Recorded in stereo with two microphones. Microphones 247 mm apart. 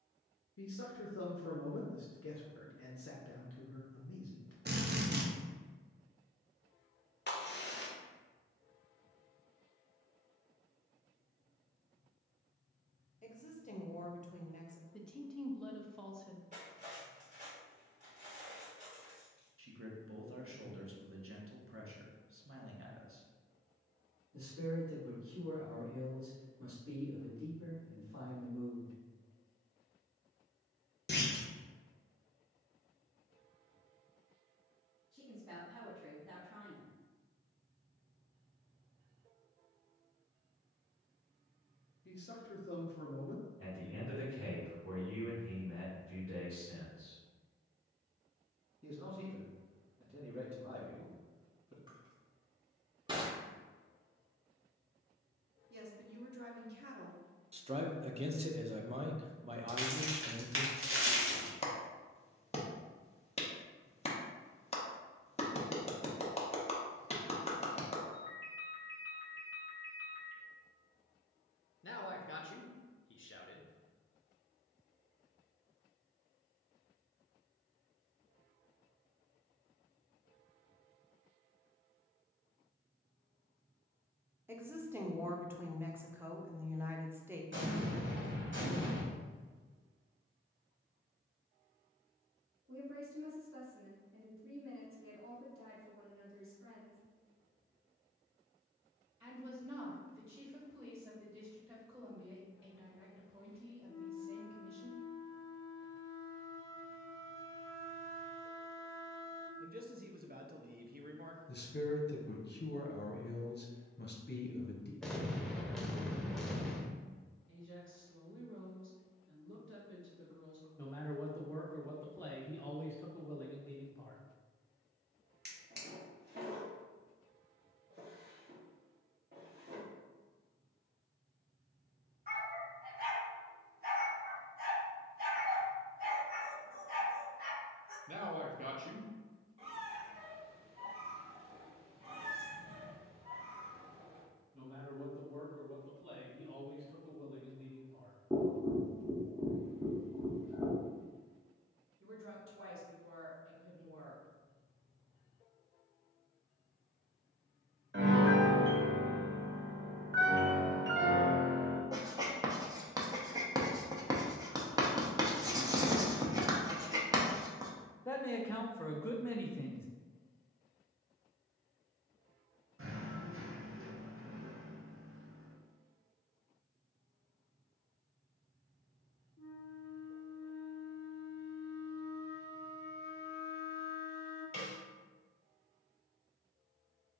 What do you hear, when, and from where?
0.6 s a man speaking: 75° left (ahead or behind), 0.6 m
4.7 s a drill: 45° right (ahead or behind), 0.5 m
7.3 s a crack: 50° left (ahead or behind), 0.7 m
13.2 s a woman speaking: 30° left (ahead or behind), 0.6 m
14.9 s a woman speaking: 5° left (ahead or behind), 0.6 m
16.5 s cutlery clinking: 30° right (ahead or behind), 1.2 m
19.6 s a man speaking: 65° right (ahead or behind), 0.8 m
24.3 s a man speaking: 70° right (ahead or behind), 1.7 m
31.1 s a clunk: 45° left (ahead or behind), 0.7 m
35.1 s a woman speaking: 20° right (ahead or behind), 1.4 m
42.0 s a man speaking: 50° left (ahead or behind), 0.7 m
43.6 s a man speaking: 75° right (ahead or behind), 1.6 m
48.8 s a man speaking: 25° right (ahead or behind), 2.0 m
51.9 s crushing: 20° right (ahead or behind), 0.7 m
55.7 s a woman speaking: 45° right (ahead or behind), 0.8 m
57.5 s a man speaking: 30° right (ahead or behind), 0.5 m
59.7 s a crack: 65° right (ahead or behind), 0.9 m
61.6 s a clap: 30° left (ahead or behind), 0.6 m
68.1 s a ringtone: 75° right (ahead or behind), 1.1 m
71.8 s a man speaking: 60° left (ahead or behind), 0.6 m
84.5 s a woman speaking: 10° right (ahead or behind), 0.6 m
87.5 s an explosion: 55° right (ahead or behind), 1.6 m
92.7 s a woman speaking: 65° right (ahead or behind), 1.6 m
99.2 s a woman speaking: 15° right (ahead or behind), 1.5 m
103.9 s a flute: 15° left (ahead or behind), 0.6 m
109.6 s a man speaking: 40° right (ahead or behind), 0.5 m
111.5 s a man speaking: 45° left (ahead or behind), 0.7 m
115.0 s an explosion: centre (ahead or behind), 0.6 m
117.5 s a woman speaking: 60° right (ahead or behind), 1.4 m
120.8 s a man speaking: 10° left (ahead or behind), 0.9 m
125.5 s a drawer: 45° right (ahead or behind), 0.9 m
132.3 s a dog barking: 40° right (ahead or behind), 1.0 m
138.1 s a man speaking: 35° right (ahead or behind), 0.6 m
139.6 s a squeak: 25° right (ahead or behind), 1.0 m
144.5 s a man speaking: 25° right (ahead or behind), 1.8 m
148.3 s tapping: 10° right (ahead or behind), 0.8 m
152.0 s a woman speaking: 70° right (ahead or behind), 1.3 m
157.9 s a piano: 55° right (ahead or behind), 0.6 m
161.9 s writing: 15° right (ahead or behind), 0.6 m
168.1 s a man speaking: 10° left (ahead or behind), 0.7 m
172.8 s knocking: 65° right (ahead or behind), 0.7 m
179.4 s a flute: 50° left (ahead or behind), 0.7 m
184.5 s a snare drum: 25° right (ahead or behind), 1.5 m